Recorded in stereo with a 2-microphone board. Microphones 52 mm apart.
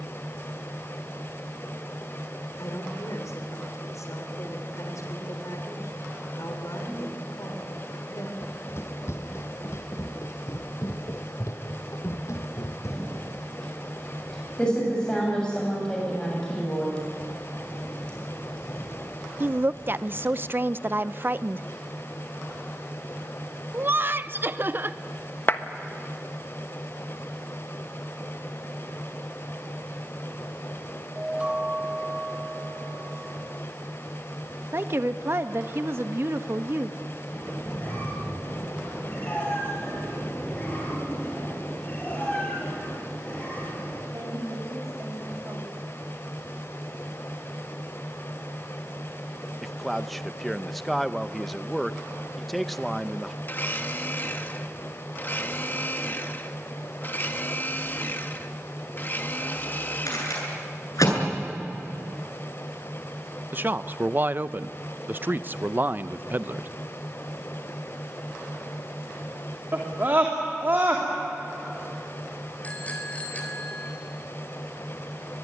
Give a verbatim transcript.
This is the sound of someone typing on a keyboard. He looked at me so strange that I'm frightened. What? Heike replied that he was a beautiful youth. Clouds should appear in the sky while he is at work, he takes Lime in the... The shops were wide open. The streets were lined with peddlers.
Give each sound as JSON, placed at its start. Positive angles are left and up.
{"t": 2.6, "sound": "a woman speaking", "side_deg": 80, "distance_m": 3.0}
{"t": 8.4, "sound": "running footsteps", "side_deg": 45, "distance_m": 2.5}
{"t": 12.9, "sound": "typing on a keyboard", "side_deg": 15, "distance_m": 7.5}
{"t": 19.4, "sound": "a woman speaking", "side_deg": -40, "distance_m": 0.5}
{"t": 23.7, "sound": "laughter", "side_deg": -40, "distance_m": 0.6}
{"t": 25.5, "sound": "a clap", "side_deg": 45, "distance_m": 1.3}
{"t": 31.1, "sound": "a chime", "side_deg": -20, "distance_m": 3.0}
{"t": 34.7, "sound": "a woman speaking", "side_deg": -50, "distance_m": 1.2}
{"t": 37.3, "sound": "a squeak", "side_deg": 30, "distance_m": 7.0}
{"t": 44.1, "sound": "a woman speaking", "side_deg": -85, "distance_m": 7.0}
{"t": 49.6, "sound": "a man speaking", "side_deg": 0, "distance_m": 0.8}
{"t": 53.4, "sound": "a blender", "side_deg": 40, "distance_m": 1.5}
{"t": 60.1, "sound": "a rattle", "side_deg": 85, "distance_m": 9.0}
{"t": 63.5, "sound": "a man speaking", "side_deg": -35, "distance_m": 0.7}
{"t": 69.7, "sound": "a scream", "side_deg": -40, "distance_m": 3.0}
{"t": 72.6, "sound": "a bicycle bell", "side_deg": 25, "distance_m": 3.5}